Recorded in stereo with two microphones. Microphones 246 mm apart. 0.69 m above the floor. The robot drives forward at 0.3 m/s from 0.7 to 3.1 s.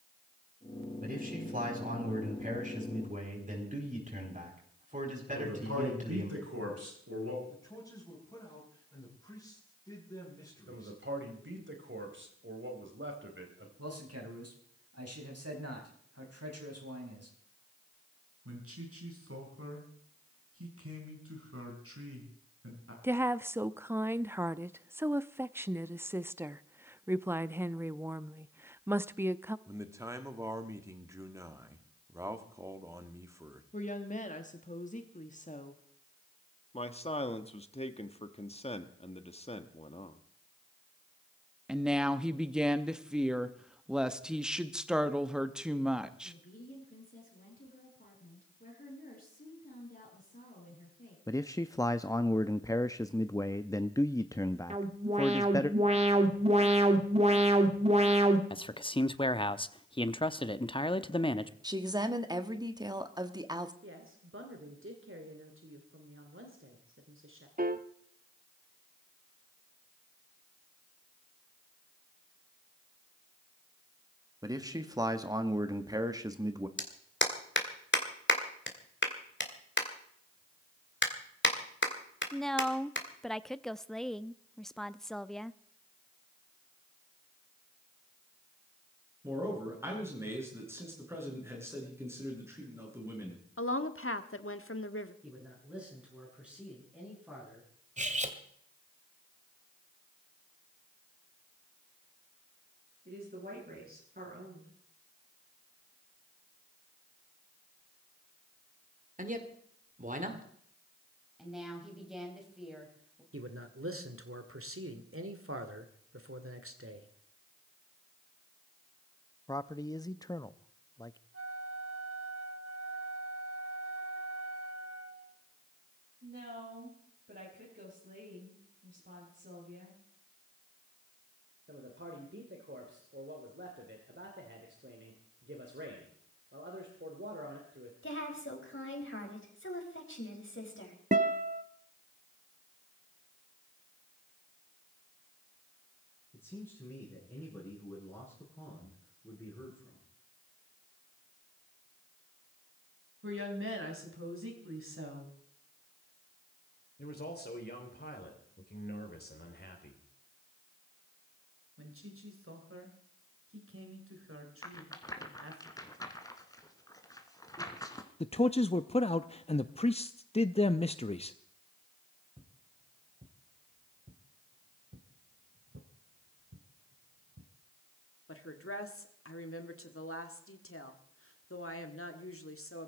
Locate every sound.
1.0 s a man speaking: 35° right (ahead or behind), 5.5 m
5.3 s a man speaking: 80° right, 9 m
7.5 s a man speaking: 15° left (ahead or behind), 7.5 m
10.7 s a man speaking: 50° right (ahead or behind), 3.5 m
13.8 s a man speaking: 80° right, 4.5 m
18.4 s a man speaking: 65° right (ahead or behind), 5 m
23.0 s a woman speaking: 10° right (ahead or behind), 0.6 m
29.7 s a man speaking: 10° right (ahead or behind), 1.6 m
33.7 s a woman speaking: 30° left (ahead or behind), 1.4 m
36.7 s a man speaking: 25° left (ahead or behind), 1.2 m
41.7 s a woman speaking: 5° right (ahead or behind), 1.0 m
46.2 s a woman speaking: 35° left (ahead or behind), 8.5 m
51.3 s a man speaking: 15° left (ahead or behind), 0.5 m
54.7 s an alarm: 25° right (ahead or behind), 1.8 m
58.5 s a man speaking: 20° left (ahead or behind), 0.8 m
61.6 s a woman speaking: 15° right (ahead or behind), 1.4 m
63.8 s a woman speaking: 55° right (ahead or behind), 2.5 m
67.6 s a piano: 35° right (ahead or behind), 0.9 m
74.4 s a man speaking: 15° right (ahead or behind), 1.4 m
76.8 s a clap: 50° left (ahead or behind), 2 m
82.3 s a woman speaking: centre (ahead or behind), 0.5 m
89.2 s a man speaking: 10° right (ahead or behind), 7 m
93.6 s a woman speaking: 60° left (ahead or behind), 1.3 m
95.2 s a man speaking: 5° right (ahead or behind), 7 m
98.0 s cutlery clinking: 30° right (ahead or behind), 1.7 m
103.0 s a woman speaking: 35° right (ahead or behind), 9.5 m
109.2 s a man speaking: 35° right (ahead or behind), 2.5 m
111.4 s a woman speaking: centre (ahead or behind), 4.5 m
113.3 s a man speaking: 60° right (ahead or behind), 2.0 m
119.5 s a man speaking: 15° left (ahead or behind), 0.6 m
121.3 s a flute: 65° right (ahead or behind), 1.6 m
126.2 s a woman speaking: 45° right (ahead or behind), 4.5 m
131.7 s a man speaking: 45° right (ahead or behind), 3 m
138.0 s a woman speaking: 55° left (ahead or behind), 4.5 m
141.1 s a guitar: 30° right (ahead or behind), 1.0 m
146.3 s a man speaking: 10° left (ahead or behind), 8.5 m
153.2 s a woman speaking: 60° right (ahead or behind), 4.5 m
157.0 s a man speaking: 40° left (ahead or behind), 3 m
161.8 s a man speaking: 60° right (ahead or behind), 3.5 m
164.6 s a rattle: 15° left (ahead or behind), 1.7 m
168.2 s a man speaking: 25° left (ahead or behind), 0.5 m
172.4 s footsteps: 20° right (ahead or behind), 3.5 m; by 177.5 s 75° right (ahead or behind), 2.5 m
178.3 s a woman speaking: 60° left (ahead or behind), 2 m